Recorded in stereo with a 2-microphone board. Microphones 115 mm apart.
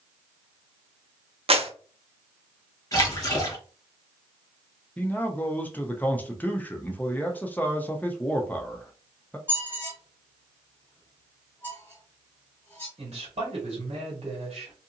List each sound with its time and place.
1.5 s a clap: 55° right (ahead or behind), 0.6 m
2.9 s a splash: 30° left (ahead or behind), 1.1 m
5.0 s a man speaking: 15° left (ahead or behind), 0.6 m
9.5 s a squeak: 15° left (ahead or behind), 1.3 m
13.0 s a man speaking: 70° right (ahead or behind), 1.7 m